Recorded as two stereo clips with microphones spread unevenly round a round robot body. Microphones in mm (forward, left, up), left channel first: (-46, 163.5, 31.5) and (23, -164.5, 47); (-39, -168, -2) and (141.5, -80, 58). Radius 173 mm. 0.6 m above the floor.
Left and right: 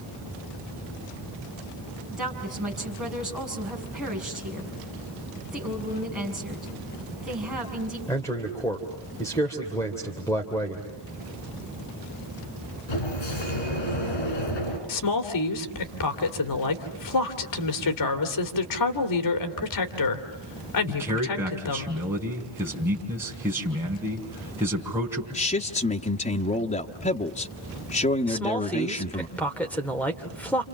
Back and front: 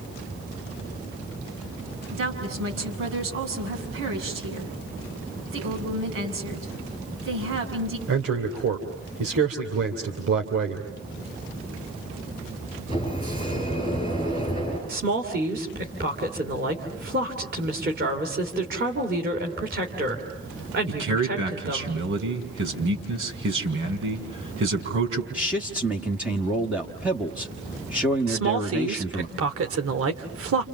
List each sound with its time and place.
2.1 s a woman speaking: 10° left, 6.5 m
8.1 s a man speaking: 20° left, 2.5 m
12.9 s a sliding door: 95° left, 8.5 m
14.9 s a woman speaking: 90° left, 2.5 m
20.9 s a man speaking: 5° left, 5.5 m
25.3 s a man speaking: 135° left, 1.1 m
28.3 s a woman speaking: 15° left, 2 m